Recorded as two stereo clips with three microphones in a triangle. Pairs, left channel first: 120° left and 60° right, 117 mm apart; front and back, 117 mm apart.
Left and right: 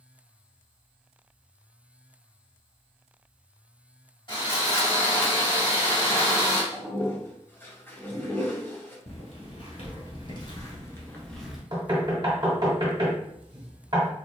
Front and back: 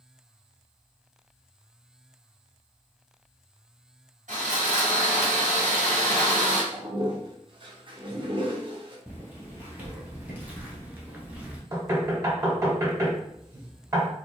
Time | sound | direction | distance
4.3 | sawing | 170° left | 1.3 m
6.7 | a toilet flushing | 175° right | 0.7 m
9.1 | footsteps | 105° left | 1.8 m
11.7 | knocking | 115° right | 1.0 m